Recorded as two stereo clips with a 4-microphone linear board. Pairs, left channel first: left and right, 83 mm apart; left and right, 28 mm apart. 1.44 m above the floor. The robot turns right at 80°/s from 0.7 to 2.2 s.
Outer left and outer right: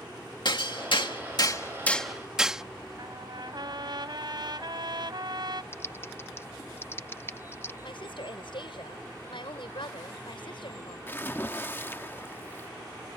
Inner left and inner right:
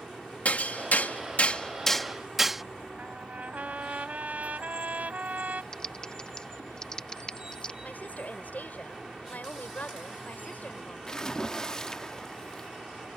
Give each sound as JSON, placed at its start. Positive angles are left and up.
{"t": 0.5, "sound": "hammering", "side_deg": 65}
{"t": 3.0, "sound": "a trumpet", "side_deg": -65}
{"t": 5.7, "sound": "typing on a keyboard", "side_deg": 30}
{"t": 7.8, "sound": "a woman speaking", "side_deg": 85}
{"t": 11.1, "sound": "a splash", "side_deg": 25}